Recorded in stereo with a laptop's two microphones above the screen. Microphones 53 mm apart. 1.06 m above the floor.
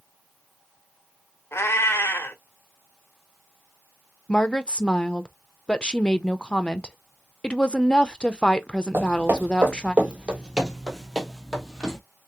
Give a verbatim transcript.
Margaret smiled, but she made no comment. It was enough to fight present battles without triumph.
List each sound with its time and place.
1.5 s a cat meowing: 55° left (ahead or behind), 1.0 m
4.3 s a woman speaking: 20° left (ahead or behind), 0.5 m
8.9 s footsteps: 45° right (ahead or behind), 1.4 m; by 12.0 s 15° left (ahead or behind), 1.3 m